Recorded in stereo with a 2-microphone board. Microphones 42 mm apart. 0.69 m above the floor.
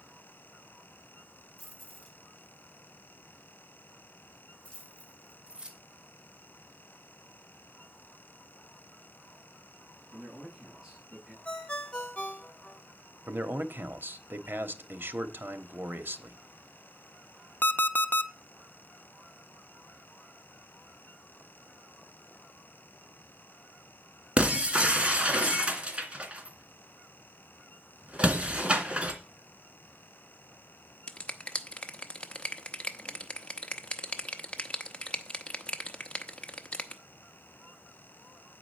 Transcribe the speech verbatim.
From their own accounts, they From their own accounts, they passed a short time gloriously.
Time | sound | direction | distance
1.6 | keys jangling | centre (ahead or behind) | 2 m
5.5 | keys jangling | 20° right (ahead or behind) | 1.5 m
10.1 | a man speaking | 5° right (ahead or behind) | 6 m
11.4 | a ringtone | 30° left (ahead or behind) | 1.5 m
13.3 | a man speaking | 60° right (ahead or behind) | 1.1 m
17.6 | an alarm clock | 50° left (ahead or behind) | 0.6 m
24.4 | breaking glass | 25° right (ahead or behind) | 2 m
31.1 | a finger snap | 25° left (ahead or behind) | 0.9 m